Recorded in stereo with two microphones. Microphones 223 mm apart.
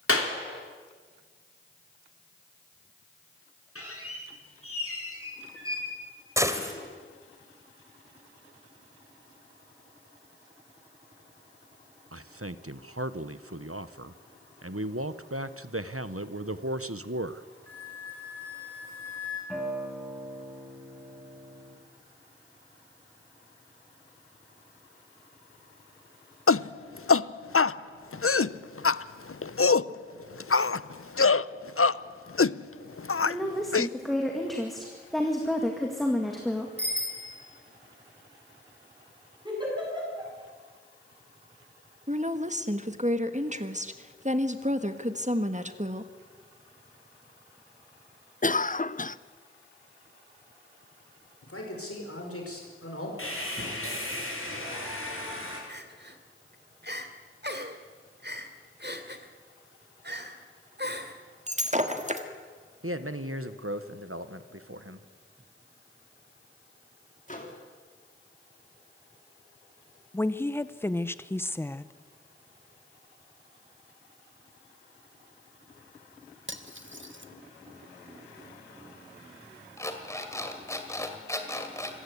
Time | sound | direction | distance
0.1 | a clap | 80° left | 2.5 m
3.8 | a squeak | 80° left | 9.5 m
6.4 | a gunshot | 15° right (ahead or behind) | 1.9 m
12.1 | a man speaking | 85° right | 0.8 m
17.7 | a flute | 5° left (ahead or behind) | 3.5 m
19.5 | a guitar | centre (ahead or behind) | 3.5 m
26.5 | a shout | 75° left (ahead or behind) | 0.5 m
33.3 | a woman speaking | centre (ahead or behind) | 2 m
36.8 | a bicycle bell | 50° right (ahead or behind) | 7 m
39.5 | a giggle | 20° right (ahead or behind) | 7.5 m
42.1 | a woman speaking | 35° right (ahead or behind) | 1.4 m
48.4 | a cough | 40° left (ahead or behind) | 0.6 m
51.4 | a man speaking | 85° left | 5 m
53.2 | sawing | 70° left (ahead or behind) | 7.5 m
55.7 | crying | 50° right (ahead or behind) | 1.9 m
61.5 | breaking glass | 35° right (ahead or behind) | 1.5 m
62.8 | a man speaking | 75° right (ahead or behind) | 1.3 m
67.3 | a microwave | 35° left (ahead or behind) | 3 m
70.1 | a woman speaking | 10° left (ahead or behind) | 0.7 m
76.5 | cutlery clinking | 60° right (ahead or behind) | 1.3 m
79.8 | an alarm clock | 10° left (ahead or behind) | 2 m